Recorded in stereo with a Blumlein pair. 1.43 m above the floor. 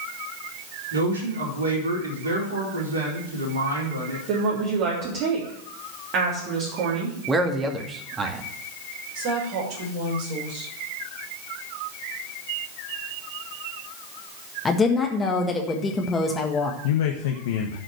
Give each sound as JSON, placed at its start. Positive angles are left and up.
{"t": 0.9, "sound": "a man speaking", "azimuth_deg": -70, "distance_m": 4.0}
{"t": 4.3, "sound": "a woman speaking", "azimuth_deg": -40, "distance_m": 3.5}
{"t": 7.3, "sound": "a man speaking", "azimuth_deg": -15, "distance_m": 2.0}
{"t": 9.2, "sound": "a woman speaking", "azimuth_deg": -45, "distance_m": 6.0}
{"t": 14.7, "sound": "a woman speaking", "azimuth_deg": 15, "distance_m": 1.7}
{"t": 16.8, "sound": "a man speaking", "azimuth_deg": 55, "distance_m": 1.2}